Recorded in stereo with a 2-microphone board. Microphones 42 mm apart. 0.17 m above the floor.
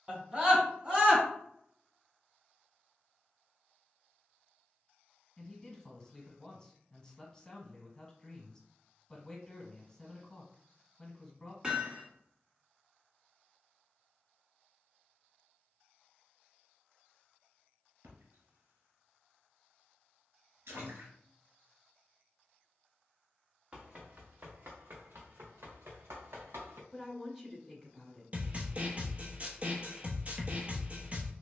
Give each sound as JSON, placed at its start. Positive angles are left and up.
{"t": 0.1, "sound": "a scream", "side_deg": -20, "distance_m": 1.6}
{"t": 5.4, "sound": "a man speaking", "side_deg": 20, "distance_m": 1.2}
{"t": 11.6, "sound": "hammering", "side_deg": -25, "distance_m": 1.1}
{"t": 18.0, "sound": "a splash", "side_deg": -65, "distance_m": 1.5}
{"t": 23.7, "sound": "running footsteps", "side_deg": -35, "distance_m": 1.1}
{"t": 26.9, "sound": "a woman speaking", "side_deg": -10, "distance_m": 1.4}
{"t": 28.3, "sound": "a snare drum", "side_deg": -40, "distance_m": 0.8}